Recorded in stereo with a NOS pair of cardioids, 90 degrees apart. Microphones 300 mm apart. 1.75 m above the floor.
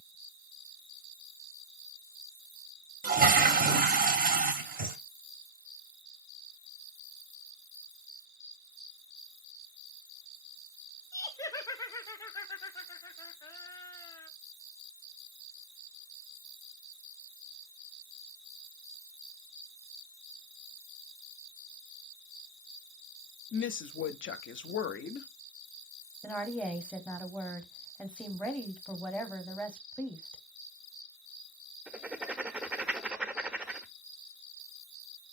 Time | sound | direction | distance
3.0 | a toilet flushing | 30° right | 0.6 m
11.1 | laughter | 10° left | 0.6 m
23.5 | a woman speaking | 40° left | 0.6 m
26.2 | a woman speaking | 5° left | 0.8 m
31.9 | writing | 5° right | 0.5 m